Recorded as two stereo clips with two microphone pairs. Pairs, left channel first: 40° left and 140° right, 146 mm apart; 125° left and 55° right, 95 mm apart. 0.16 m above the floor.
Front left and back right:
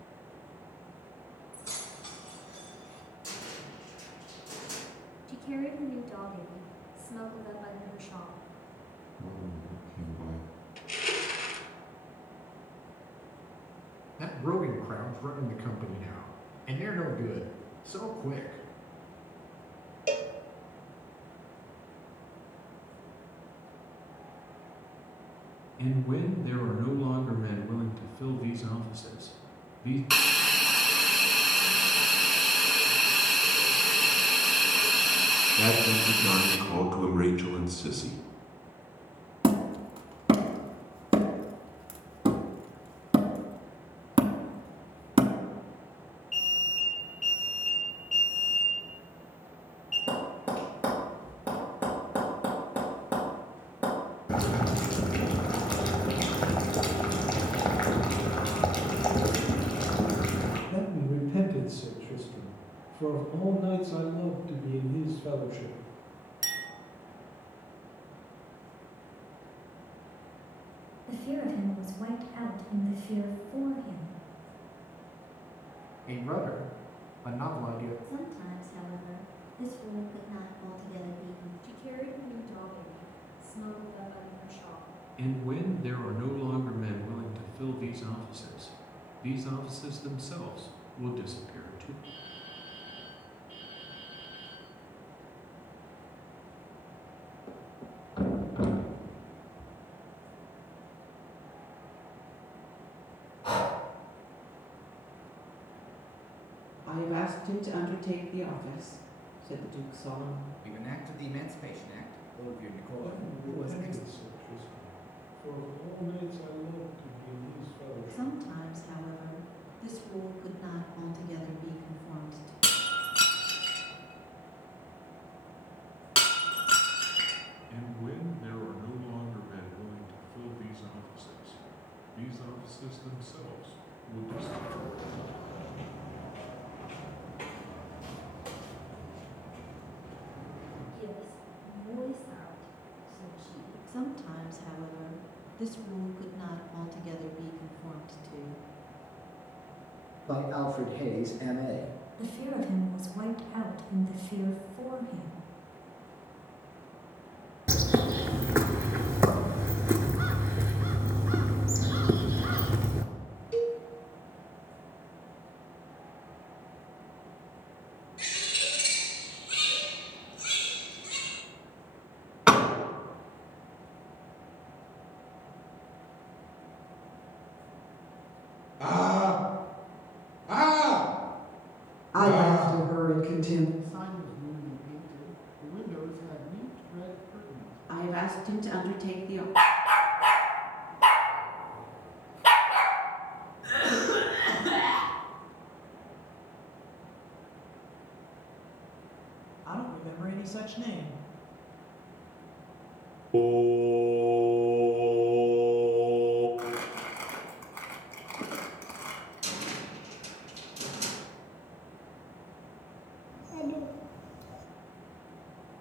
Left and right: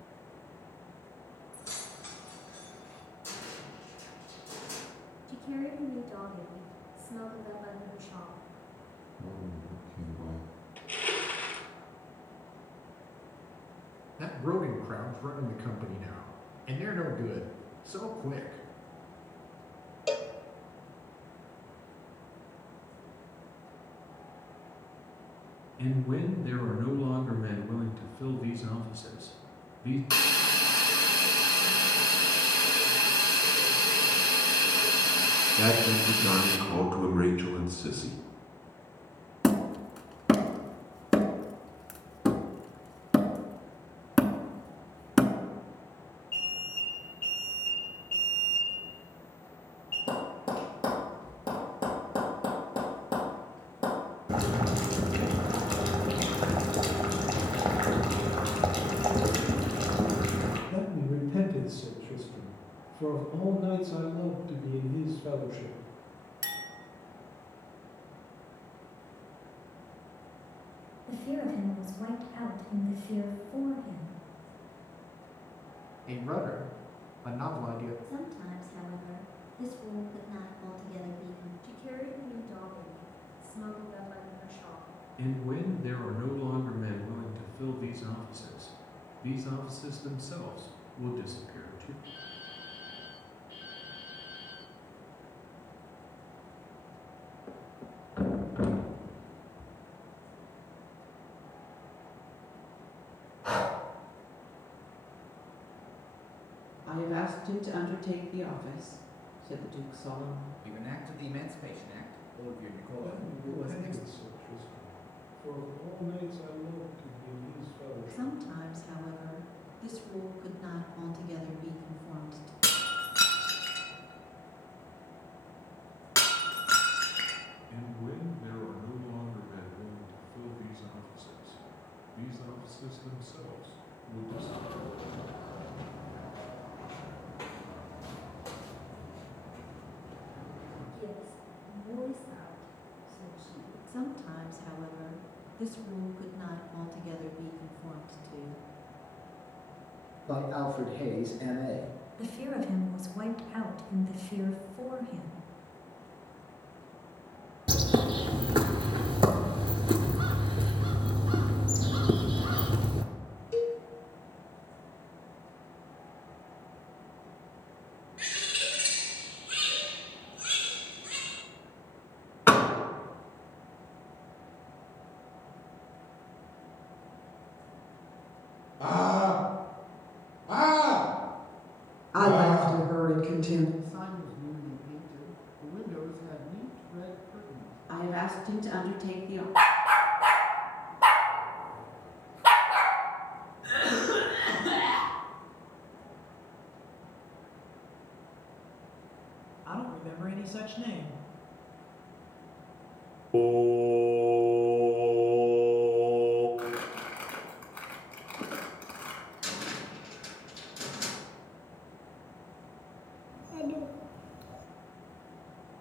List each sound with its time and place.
1.5 s keys jangling: 110° left, 1.2 m; by 3.0 s 55° left, 2 m
3.2 s a cupboard door: 55° left, 3 m
5.3 s a woman speaking: 40° right, 1.3 m
9.2 s a man speaking: 25° right, 1.2 m
10.8 s crushing: 50° left, 0.5 m
14.2 s a man speaking: 25° right, 1.1 m
20.1 s a cowbell: 140° right, 0.6 m
25.8 s a man speaking: 90° left, 1.2 m
30.1 s a hiss: 135° left, 0.6 m
35.6 s a man speaking: 135° left, 1.1 m
39.4 s hammering: 145° right, 0.6 m
46.3 s an alarm: 55° left, 2.5 m
50.1 s tapping: 120° left, 2 m
54.3 s boiling: 15° right, 1.2 m
60.7 s a man speaking: 80° left, 2.5 m
66.4 s a clink: 85° right, 0.9 m
71.1 s a woman speaking: 165° left, 1.7 m
76.1 s a man speaking: 5° left, 1.0 m
78.0 s a woman speaking: 10° left, 1.3 m
81.6 s a woman speaking: 50° left, 1.7 m
85.2 s a man speaking: 140° left, 1.4 m
92.0 s dripping: 5° left, 3 m
97.5 s a thud: 75° left, 0.7 m
103.4 s breathing: 45° left, 0.9 m
106.9 s a woman speaking: 90° left, 2.5 m
110.6 s a man speaking: 10° right, 1.5 m
113.0 s a man speaking: 15° left, 2.5 m
118.1 s a woman speaking: 45° left, 1.4 m
122.6 s breaking glass: 75° left, 0.9 m
127.7 s a man speaking: 125° left, 1.6 m
134.3 s footsteps: 145° left, 0.5 m; by 140.8 s 65° left, 4.5 m
140.9 s a woman speaking: 35° right, 1.3 m
143.9 s a woman speaking: 115° left, 1.1 m
150.3 s a man speaking: 110° left, 2 m
152.2 s a woman speaking: 135° right, 1.2 m
157.7 s a bird: 70° right, 0.5 m
163.5 s a cowbell: 110° left, 1.0 m
168.2 s a bird: 10° left, 0.9 m
172.5 s a door slam: 150° left, 0.8 m
178.8 s a scream: 130° left, 2 m
182.1 s a woman speaking: 50° left, 1.5 m
183.8 s a man speaking: 80° right, 1.4 m
187.9 s a woman speaking: 95° left, 2 m
189.6 s a dog barking: 10° left, 2 m
193.6 s a cough: 100° left, 2 m
199.7 s a man speaking: 70° left, 1.1 m
203.3 s singing: 120° right, 0.6 m
206.6 s crumpling: 80° left, 0.9 m
209.4 s a cupboard door: 130° right, 1.2 m
213.3 s a child speaking: 10° right, 0.6 m